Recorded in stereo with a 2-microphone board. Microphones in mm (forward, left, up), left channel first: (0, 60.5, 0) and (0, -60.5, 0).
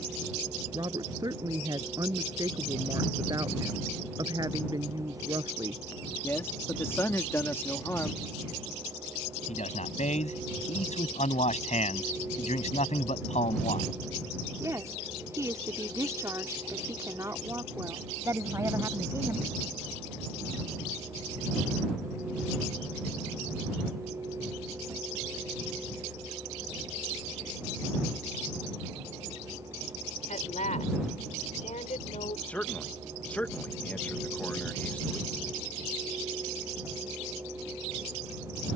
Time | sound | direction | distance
0.7 | a woman speaking | 30° right (ahead or behind) | ?
6.2 | a man speaking | 20° left (ahead or behind) | ?
9.5 | a man speaking | 70° left (ahead or behind) | ?
14.6 | a woman speaking | 25° right (ahead or behind) | ?
18.2 | a woman speaking | 25° right (ahead or behind) | ?
30.3 | a woman speaking | 80° left | ?
32.5 | a man speaking | 10° left (ahead or behind) | ?